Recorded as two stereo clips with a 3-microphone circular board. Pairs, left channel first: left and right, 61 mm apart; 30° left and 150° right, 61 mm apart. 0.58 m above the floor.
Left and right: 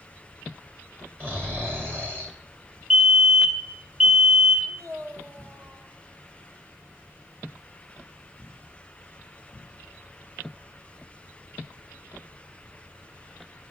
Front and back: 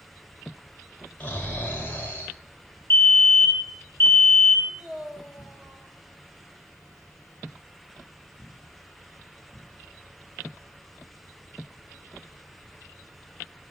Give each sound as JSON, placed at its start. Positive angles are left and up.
{"t": 1.2, "sound": "snoring", "azimuth_deg": -35, "distance_m": 2.5}
{"t": 2.9, "sound": "a fire alarm", "azimuth_deg": -25, "distance_m": 3.0}
{"t": 4.7, "sound": "a man speaking", "azimuth_deg": -75, "distance_m": 2.5}